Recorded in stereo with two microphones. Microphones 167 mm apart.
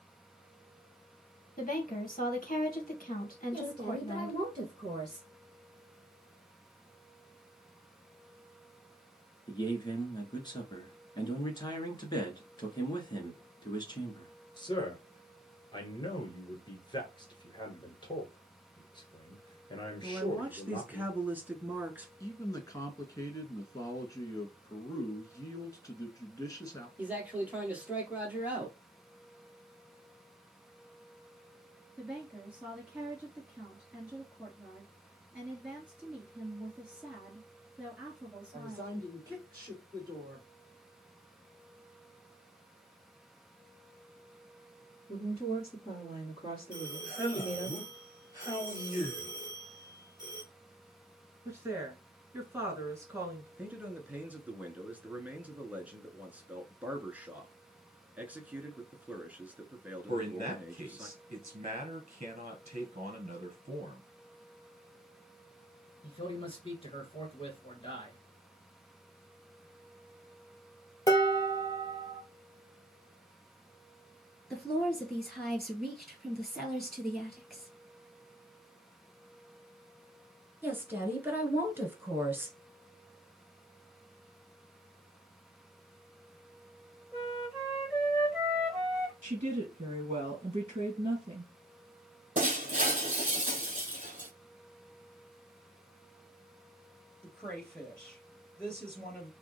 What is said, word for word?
The banker saw the carriage of the Count enter yes, the courtyard. Yes, Daddy, but I won't, of course. He gave him a good supper, and on retiring to bed, took him with him to his chamber. Sir, I know you would be vexed if you hadn't been told, he exclaimed, and I am well, sure I watched these Kabbalistic marks. Even the complicated mythology of Peru yields to the judicious out. He's actually trying to strike Roger out. The banker saw the carriage of the Count enter the courtyard, and advanced to meet him with a sad, though affable smile. As Simon kicked shut the door. Moving towards the plow line across the river. Hello. How are you? Who's there? Your father is calling. Painted on the panes of the window is the remains of a legend that once spelt barber shop, executed with the flourishes that prevailed in the golden age. For in that case, its matter cannot take on another form. He thought he must speak to her forthwith or die. The floors of these hives reached from the cellars to the attics. Yes, Daddy, but I won't, of course. She did it very well and betrayed nothing. The crayfish. This is one of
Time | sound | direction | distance
1.6 | a woman speaking | 55° left (ahead or behind) | 2 m
3.5 | a woman speaking | 25° right (ahead or behind) | 2 m
9.5 | a man speaking | 25° left (ahead or behind) | 1.3 m
14.6 | a man speaking | 30° left (ahead or behind) | 1.5 m
20.0 | a woman speaking | 10° right (ahead or behind) | 1.1 m
22.2 | a man speaking | 20° left (ahead or behind) | 1.1 m
27.0 | a man speaking | 10° right (ahead or behind) | 2.5 m
32.0 | a woman speaking | 5° right (ahead or behind) | 2 m
38.5 | a woman speaking | 25° right (ahead or behind) | 3.5 m
45.1 | a woman speaking | 35° left (ahead or behind) | 2.5 m
46.7 | a man speaking | 25° right (ahead or behind) | 3 m
51.5 | a woman speaking | 15° right (ahead or behind) | 1.6 m
53.6 | a man speaking | 10° right (ahead or behind) | 1.1 m
60.1 | a man speaking | 40° right (ahead or behind) | 1.7 m
66.0 | a man speaking | 35° left (ahead or behind) | 1.7 m
71.1 | dishes clattering | 20° left (ahead or behind) | 1.7 m
74.5 | a woman speaking | centre (ahead or behind) | 2 m
80.6 | a woman speaking | 15° right (ahead or behind) | 1.4 m
87.1 | a flute | 15° right (ahead or behind) | 3.5 m
89.2 | a woman speaking | 40° right (ahead or behind) | 2.5 m
92.3 | breaking glass | 50° right (ahead or behind) | 1.5 m
97.2 | a woman speaking | 10° left (ahead or behind) | 3 m